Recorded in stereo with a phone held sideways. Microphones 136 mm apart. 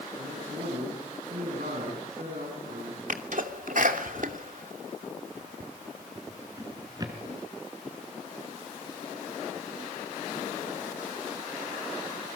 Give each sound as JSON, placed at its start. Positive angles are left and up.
{"t": 0.2, "sound": "a man speaking", "side_deg": -85, "distance_m": 7.5}
{"t": 3.1, "sound": "a sneeze", "side_deg": -65, "distance_m": 2.5}
{"t": 6.2, "sound": "a drawer", "side_deg": -25, "distance_m": 3.5}